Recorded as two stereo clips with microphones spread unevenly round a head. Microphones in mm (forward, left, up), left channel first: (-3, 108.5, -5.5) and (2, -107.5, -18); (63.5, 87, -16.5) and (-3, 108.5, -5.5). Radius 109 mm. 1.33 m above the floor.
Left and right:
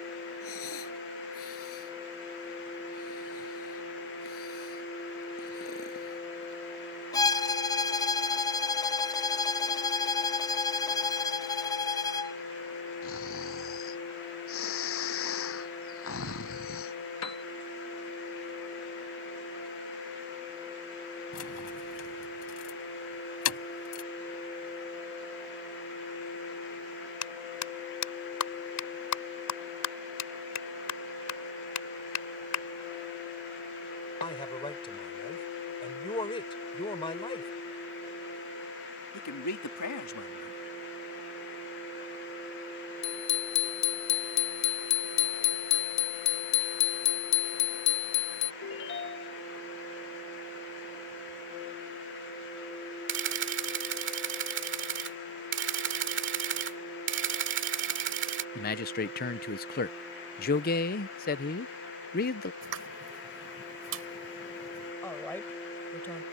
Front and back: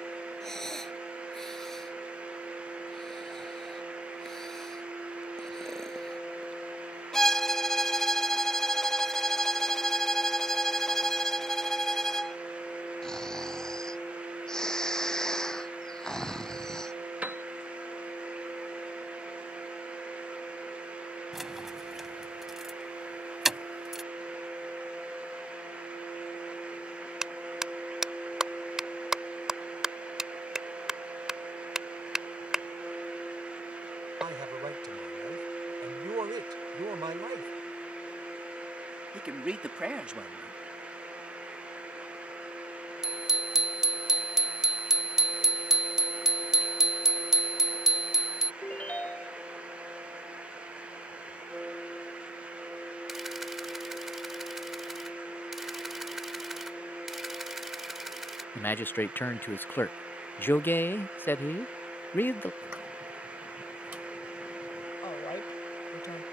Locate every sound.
0.4 s breathing: 65° left
7.1 s a violin: 70° left
13.0 s snoring: 65° left
17.2 s a piano: 95° left
21.3 s keys jangling: 75° left
27.2 s a clap: 80° left
34.2 s a man speaking: 160° left
39.1 s a man speaking: 90° left
43.0 s a bicycle bell: 80° left
48.6 s a ringtone: 55° left
53.1 s a camera shutter: 115° right
58.5 s a man speaking: 40° left
62.6 s a pop: 120° right
65.0 s a woman speaking: 10° left